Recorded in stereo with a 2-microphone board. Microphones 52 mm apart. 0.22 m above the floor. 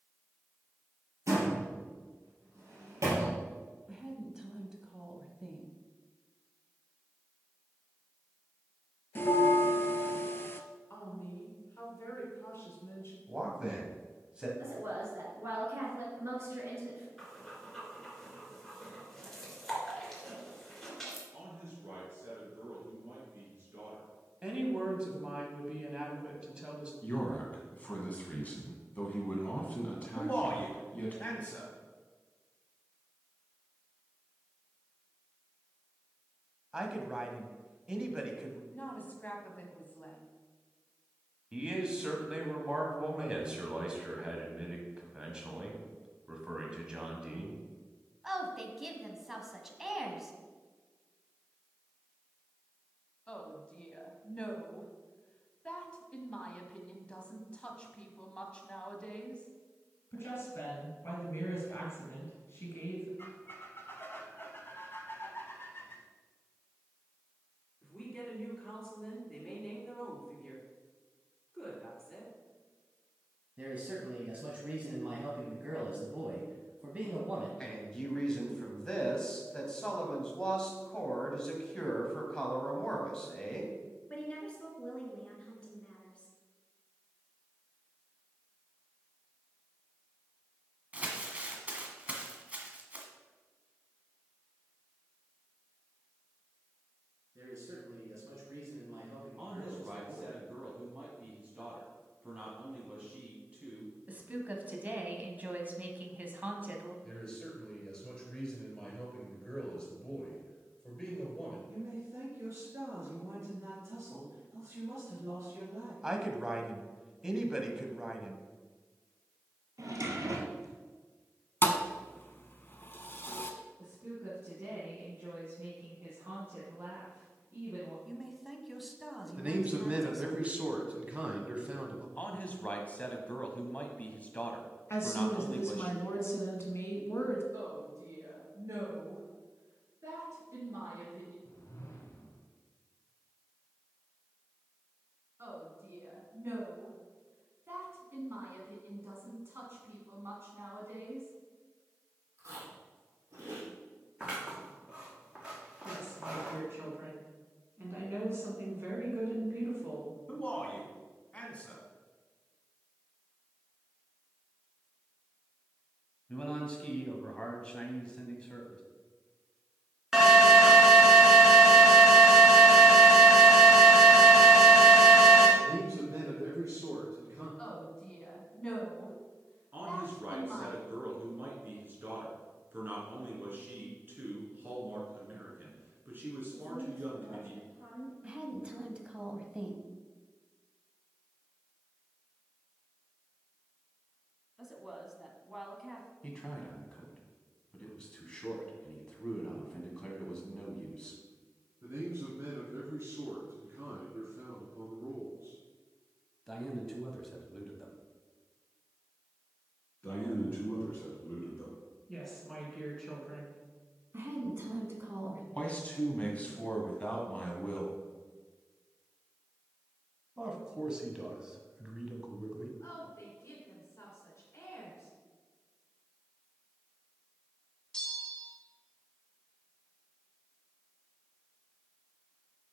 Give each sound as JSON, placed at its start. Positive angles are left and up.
{"t": 1.3, "sound": "a door slam", "side_deg": -65, "distance_m": 3.5}
{"t": 3.9, "sound": "a woman speaking", "side_deg": -10, "distance_m": 0.9}
{"t": 9.2, "sound": "a bell", "side_deg": 40, "distance_m": 0.6}
{"t": 10.9, "sound": "a woman speaking", "side_deg": 50, "distance_m": 2.5}
{"t": 13.3, "sound": "a man speaking", "side_deg": -15, "distance_m": 1.6}
{"t": 14.6, "sound": "a woman speaking", "side_deg": -50, "distance_m": 3.5}
{"t": 17.2, "sound": "breathing", "side_deg": 10, "distance_m": 3.0}
{"t": 21.3, "sound": "a man speaking", "side_deg": -50, "distance_m": 3.5}
{"t": 24.4, "sound": "a woman speaking", "side_deg": -15, "distance_m": 1.6}
{"t": 27.0, "sound": "a man speaking", "side_deg": 30, "distance_m": 1.7}
{"t": 30.1, "sound": "a man speaking", "side_deg": 30, "distance_m": 1.1}
{"t": 36.7, "sound": "a man speaking", "side_deg": -15, "distance_m": 1.0}
{"t": 38.7, "sound": "a woman speaking", "side_deg": 30, "distance_m": 1.3}
{"t": 41.5, "sound": "a man speaking", "side_deg": -15, "distance_m": 1.5}
{"t": 48.2, "sound": "a woman speaking", "side_deg": -5, "distance_m": 1.3}
{"t": 53.3, "sound": "a woman speaking", "side_deg": 20, "distance_m": 1.1}
{"t": 60.1, "sound": "a woman speaking", "side_deg": 50, "distance_m": 3.5}
{"t": 63.2, "sound": "a squeak", "side_deg": 45, "distance_m": 1.0}
{"t": 67.8, "sound": "a woman speaking", "side_deg": 5, "distance_m": 3.0}
{"t": 73.6, "sound": "a man speaking", "side_deg": -25, "distance_m": 1.2}
{"t": 77.6, "sound": "a man speaking", "side_deg": 15, "distance_m": 1.6}
{"t": 84.1, "sound": "a woman speaking", "side_deg": 20, "distance_m": 2.5}
{"t": 90.9, "sound": "crumpling", "side_deg": -25, "distance_m": 1.3}
{"t": 97.3, "sound": "a man speaking", "side_deg": -65, "distance_m": 3.5}
{"t": 99.4, "sound": "a man speaking", "side_deg": -25, "distance_m": 1.5}
{"t": 104.1, "sound": "a woman speaking", "side_deg": -30, "distance_m": 1.2}
{"t": 107.0, "sound": "a man speaking", "side_deg": 10, "distance_m": 3.5}
{"t": 111.7, "sound": "a man speaking", "side_deg": -60, "distance_m": 4.0}
{"t": 116.0, "sound": "a man speaking", "side_deg": -10, "distance_m": 1.0}
{"t": 119.8, "sound": "a drawer", "side_deg": -80, "distance_m": 1.3}
{"t": 121.6, "sound": "a thud", "side_deg": 40, "distance_m": 0.8}
{"t": 123.8, "sound": "a woman speaking", "side_deg": -45, "distance_m": 1.8}
{"t": 128.1, "sound": "a man speaking", "side_deg": 0, "distance_m": 1.2}
{"t": 129.4, "sound": "a man speaking", "side_deg": -25, "distance_m": 1.2}
{"t": 132.2, "sound": "a man speaking", "side_deg": 30, "distance_m": 1.1}
{"t": 134.9, "sound": "a woman speaking", "side_deg": 55, "distance_m": 1.7}
{"t": 137.5, "sound": "a woman speaking", "side_deg": -70, "distance_m": 4.0}
{"t": 141.4, "sound": "a whoosh", "side_deg": 65, "distance_m": 1.0}
{"t": 145.4, "sound": "a woman speaking", "side_deg": -45, "distance_m": 2.5}
{"t": 152.4, "sound": "chewing", "side_deg": -60, "distance_m": 4.0}
{"t": 154.2, "sound": "scissors", "side_deg": -15, "distance_m": 3.0}
{"t": 155.8, "sound": "a woman speaking", "side_deg": -50, "distance_m": 2.5}
{"t": 160.3, "sound": "a man speaking", "side_deg": 25, "distance_m": 1.7}
{"t": 166.3, "sound": "a man speaking", "side_deg": 20, "distance_m": 1.3}
{"t": 170.1, "sound": "an alarm", "side_deg": -10, "distance_m": 1.9}
{"t": 175.6, "sound": "a man speaking", "side_deg": -60, "distance_m": 3.5}
{"t": 177.6, "sound": "a woman speaking", "side_deg": 20, "distance_m": 2.0}
{"t": 179.7, "sound": "a man speaking", "side_deg": -40, "distance_m": 2.5}
{"t": 186.5, "sound": "a woman speaking", "side_deg": -50, "distance_m": 4.0}
{"t": 188.2, "sound": "a woman speaking", "side_deg": -20, "distance_m": 1.0}
{"t": 194.6, "sound": "a woman speaking", "side_deg": -5, "distance_m": 1.5}
{"t": 196.2, "sound": "a man speaking", "side_deg": 15, "distance_m": 1.7}
{"t": 201.8, "sound": "a man speaking", "side_deg": -55, "distance_m": 2.0}
{"t": 206.5, "sound": "a man speaking", "side_deg": 5, "distance_m": 1.0}
{"t": 210.0, "sound": "a man speaking", "side_deg": 35, "distance_m": 2.0}
{"t": 212.1, "sound": "a woman speaking", "side_deg": 5, "distance_m": 2.5}
{"t": 214.1, "sound": "a woman speaking", "side_deg": -50, "distance_m": 1.6}
{"t": 215.6, "sound": "a man speaking", "side_deg": 25, "distance_m": 1.6}
{"t": 220.4, "sound": "a man speaking", "side_deg": -15, "distance_m": 1.4}
{"t": 222.8, "sound": "a woman speaking", "side_deg": 55, "distance_m": 2.5}
{"t": 227.9, "sound": "a bell", "side_deg": 15, "distance_m": 1.4}